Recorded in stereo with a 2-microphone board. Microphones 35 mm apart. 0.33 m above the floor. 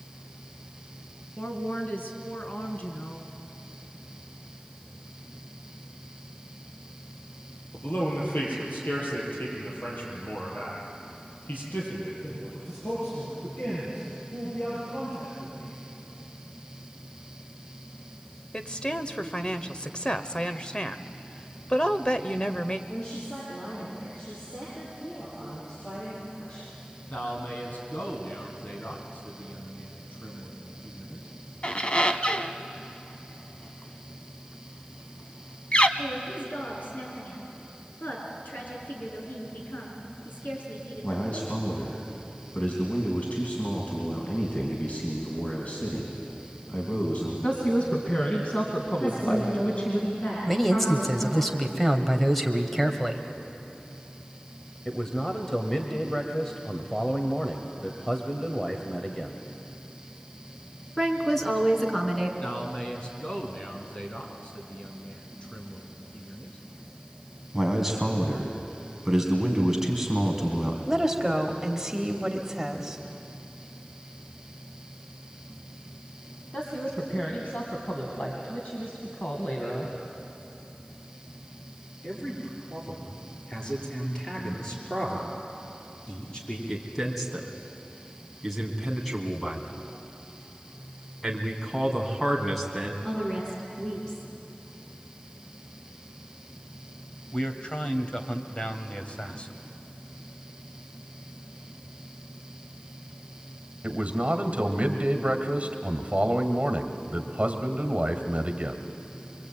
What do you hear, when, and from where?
1.4 s a woman speaking: 60° left (ahead or behind), 3 m
7.7 s a man speaking: 80° left, 7 m
12.2 s a man speaking: 75° left (ahead or behind), 7 m
18.5 s a woman speaking: 30° left (ahead or behind), 0.9 m
22.9 s a woman speaking: 45° left (ahead or behind), 9.5 m
27.1 s a man speaking: 65° left (ahead or behind), 3.5 m
31.6 s a squeak: 30° left (ahead or behind), 1.0 m
36.0 s a woman speaking: 75° left (ahead or behind), 5 m
41.0 s a man speaking: 50° left (ahead or behind), 3 m
47.4 s a woman speaking: 45° left (ahead or behind), 2.5 m
49.0 s a woman speaking: 60° left (ahead or behind), 5 m
50.5 s a man speaking: 5° left (ahead or behind), 1.8 m
54.9 s a man speaking: 15° left (ahead or behind), 1.4 m
61.0 s a woman speaking: 5° left (ahead or behind), 3 m
62.4 s a man speaking: 30° left (ahead or behind), 3.5 m
67.5 s a man speaking: 10° right (ahead or behind), 3 m
70.9 s a woman speaking: 10° right (ahead or behind), 1.5 m
76.5 s a woman speaking: 50° left (ahead or behind), 2.5 m
82.0 s a man speaking: 25° left (ahead or behind), 6 m
86.7 s a man speaking: centre (ahead or behind), 3 m
93.0 s a woman speaking: 25° left (ahead or behind), 4 m
97.3 s a man speaking: 35° left (ahead or behind), 1.6 m
103.8 s a man speaking: 45° right (ahead or behind), 2.0 m